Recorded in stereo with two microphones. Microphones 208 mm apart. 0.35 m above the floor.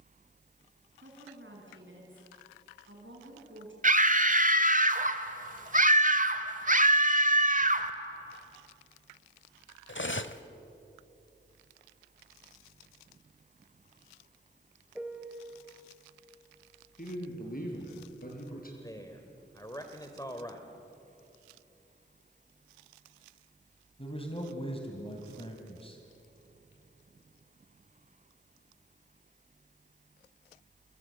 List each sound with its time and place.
1.0 s a woman speaking: 65° right (ahead or behind), 4 m
3.8 s a scream: 40° right (ahead or behind), 1.4 m
9.9 s cutlery clinking: 65° left (ahead or behind), 1.0 m
14.9 s a piano: 5° right (ahead or behind), 1.6 m
17.0 s a man speaking: 40° left (ahead or behind), 6.5 m
18.8 s a man speaking: 15° left (ahead or behind), 1.7 m
24.0 s a man speaking: 25° left (ahead or behind), 3 m